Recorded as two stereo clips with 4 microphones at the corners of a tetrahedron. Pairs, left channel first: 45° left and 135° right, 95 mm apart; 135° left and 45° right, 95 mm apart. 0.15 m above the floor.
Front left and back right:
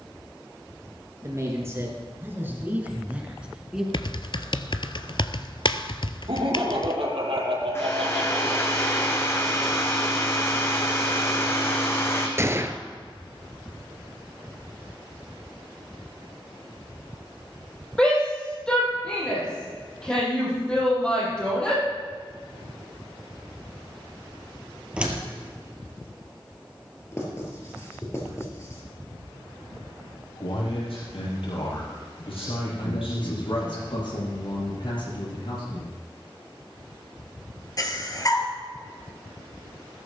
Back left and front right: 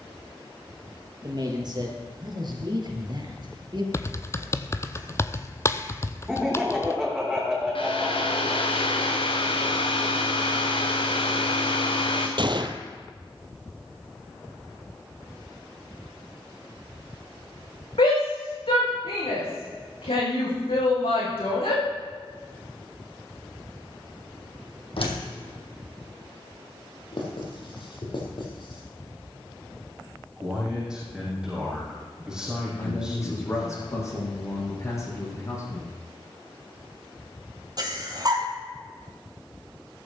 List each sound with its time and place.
1.2 s a man speaking: 85° right, 3.5 m; by 3.8 s 50° right, 2.5 m
3.9 s typing on a keyboard: 75° left, 0.7 m
6.3 s laughter: 140° right, 5.5 m
7.8 s a hair dryer: 110° left, 2 m
12.4 s a gunshot: 75° right, 0.9 m
18.0 s a shout: 125° left, 7 m
25.0 s a door slam: 150° left, 3.5 m
27.1 s writing: 105° left, 3.5 m
30.4 s a man speaking: 40° left, 5 m
32.8 s a man speaking: 80° left, 6.5 m
37.8 s breathing: straight ahead, 2.0 m